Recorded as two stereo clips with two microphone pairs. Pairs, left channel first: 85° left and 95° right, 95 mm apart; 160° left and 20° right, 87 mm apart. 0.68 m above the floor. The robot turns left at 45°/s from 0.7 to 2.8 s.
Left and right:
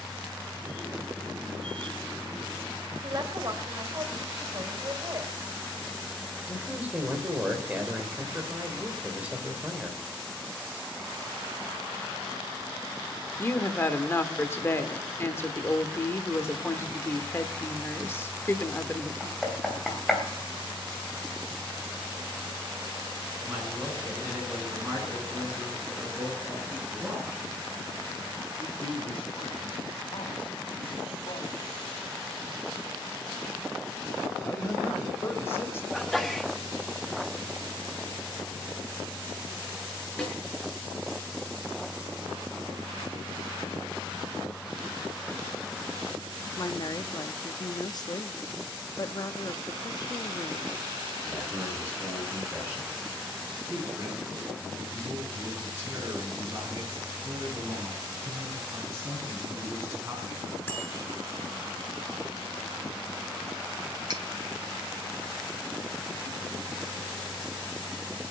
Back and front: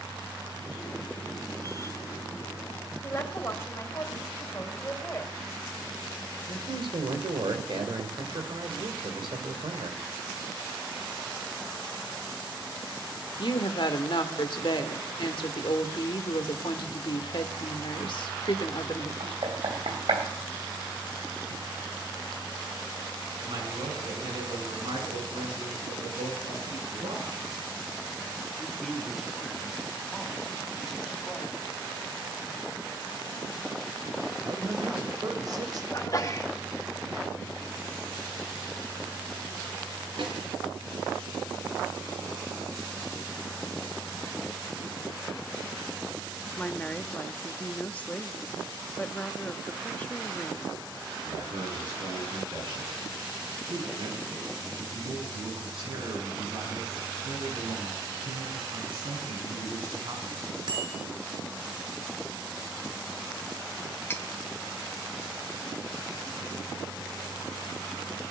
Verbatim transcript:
Workers who went to work gathering extra dried wood for the second fire. You have had enough for today, answered the old bee who was appointed to be head bee nurse, creeping up and moving. My work at handling the market is one of the things that we're both happy to watch. five hundred thirty-six dollars. My married life will be no slave, but rather a perpetual ring. That was a strong confession. Speaking of the people who live in terror and desire to kill the law, they must find something to do with this topic.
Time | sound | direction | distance
3.0 | a woman speaking | 135° right | 3.5 m
6.5 | a man speaking | 20° right | 2.5 m
13.4 | a woman speaking | 145° left | 1.5 m
19.2 | knocking | straight ahead | 3 m
23.4 | a man speaking | 30° right | 8.5 m
28.6 | a man speaking | 70° left | 4 m
34.4 | a man speaking | 20° left | 2.5 m
35.9 | a sneeze | 170° left | 1.2 m
40.2 | a snare drum | 5° left | 3 m
46.6 | a woman speaking | 95° left | 0.7 m
51.2 | a man speaking | 25° right | 9 m
53.7 | a man speaking | 35° right | 6.5 m
60.7 | a bicycle bell | 15° left | 6 m
64.1 | cutlery clinking | 135° right | 1.3 m